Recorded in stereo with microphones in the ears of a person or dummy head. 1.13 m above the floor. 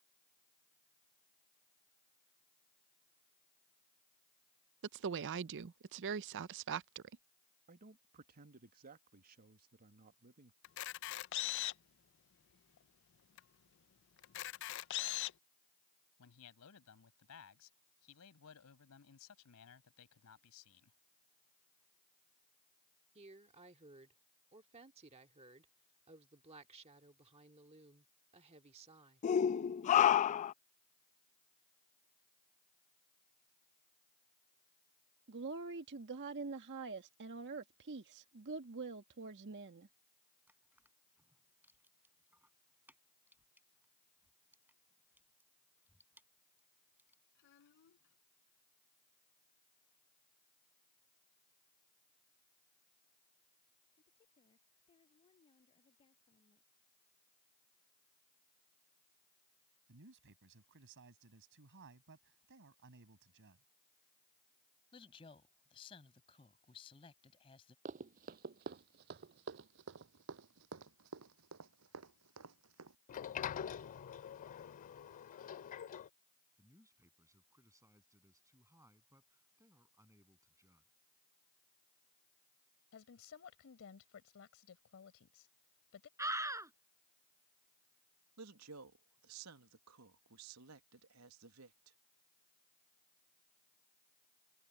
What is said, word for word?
That's the way I do. It's very satisfactory. I don't pretend it exactly shows that I'm not living. When he had loaded them with the bags, he laid wood over them in such a manner that they could not be seen. Here I heard, or fancied I heard, out of the black shadow behind the loom, a heavy sigh. Ooh-ha! Glory to God in the highest, and on earth peace, goodwill towards men. In particular, there is one yonder of a Gascon make. The newspapers have criticized it as too high, but they are unable to judge. Little Joe, the son of the cook, was selected as the... The newspapers have criticized it as too high, but they are unable to judge. Has been somewhat condemned for its laxative qualities, but the... Ah! Little Joe, the son of the cook, was selected as the victor.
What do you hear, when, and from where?
4.8 s a woman speaking: 60° right (ahead or behind)
7.7 s a man speaking: 45° right (ahead or behind)
10.6 s a camera shutter: 60° left (ahead or behind)
16.2 s a man speaking: 85° left
23.1 s a woman speaking: 30° right (ahead or behind)
29.2 s a shout: 35° left (ahead or behind)
35.3 s a woman speaking: 60° right (ahead or behind)
40.5 s crushing: 10° right (ahead or behind)
47.4 s a child speaking: 55° left (ahead or behind)
54.0 s a woman speaking: 25° left (ahead or behind)
59.9 s a man speaking: 60° right (ahead or behind)
64.9 s a woman speaking: 35° left (ahead or behind)
67.8 s running footsteps: 45° right (ahead or behind); by 73.0 s 75° right (ahead or behind)
73.1 s a sliding door: 35° left (ahead or behind)
76.6 s a man speaking: 15° right (ahead or behind)
82.9 s a woman speaking: 75° left (ahead or behind)
86.2 s a scream: 15° right (ahead or behind)
88.4 s a woman speaking: 75° right (ahead or behind)